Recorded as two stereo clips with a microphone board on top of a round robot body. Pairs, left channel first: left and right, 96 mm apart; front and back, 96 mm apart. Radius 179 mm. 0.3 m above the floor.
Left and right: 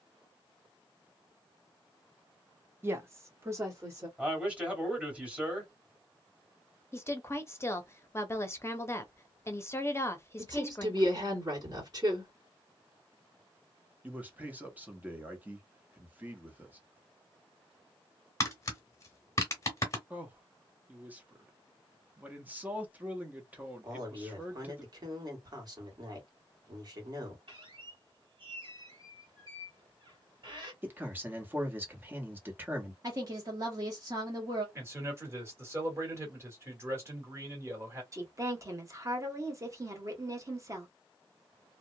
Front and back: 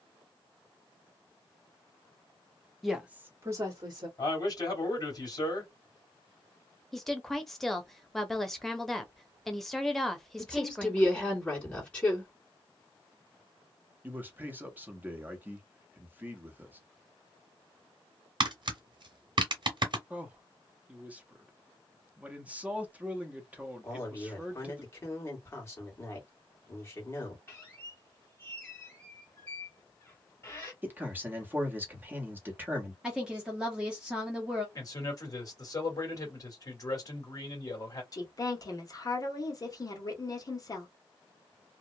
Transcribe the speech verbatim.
Yes, precisely so. I wish to have a word with you, sir. He stood quite still while Bella scrambled up, and he started off, his it pace seems going to be quicker. A hand right enough, too. You must pace up someday, Ike, and feed with us. Oh, he whispered, but in so thrilling a tone, all it of was you heard have to the... the coon and possum at night, and you should know. Kit Carson and four of his companions determined. I think it is the loveliest song in the world. And soon after this, the celebrated hypnotist who dressed in green and yellow had... She thanked him as heartily as if he had written it himself.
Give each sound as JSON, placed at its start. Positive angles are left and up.
{"t": 2.8, "sound": "a woman speaking", "azimuth_deg": -85, "distance_m": 0.9}
{"t": 4.2, "sound": "a man speaking", "azimuth_deg": -20, "distance_m": 2.0}
{"t": 6.9, "sound": "a woman speaking", "azimuth_deg": 85, "distance_m": 0.9}
{"t": 10.4, "sound": "a woman speaking", "azimuth_deg": -75, "distance_m": 2.0}
{"t": 14.0, "sound": "a man speaking", "azimuth_deg": -140, "distance_m": 1.1}
{"t": 18.4, "sound": "tapping", "azimuth_deg": 145, "distance_m": 0.9}
{"t": 20.1, "sound": "a man speaking", "azimuth_deg": -130, "distance_m": 1.0}
{"t": 23.8, "sound": "a man speaking", "azimuth_deg": -60, "distance_m": 1.6}
{"t": 27.5, "sound": "a squeak", "azimuth_deg": -65, "distance_m": 1.8}
{"t": 30.8, "sound": "a man speaking", "azimuth_deg": -135, "distance_m": 1.3}
{"t": 33.0, "sound": "a woman speaking", "azimuth_deg": -100, "distance_m": 1.2}
{"t": 34.8, "sound": "a man speaking", "azimuth_deg": -35, "distance_m": 1.8}
{"t": 38.1, "sound": "a woman speaking", "azimuth_deg": -40, "distance_m": 1.4}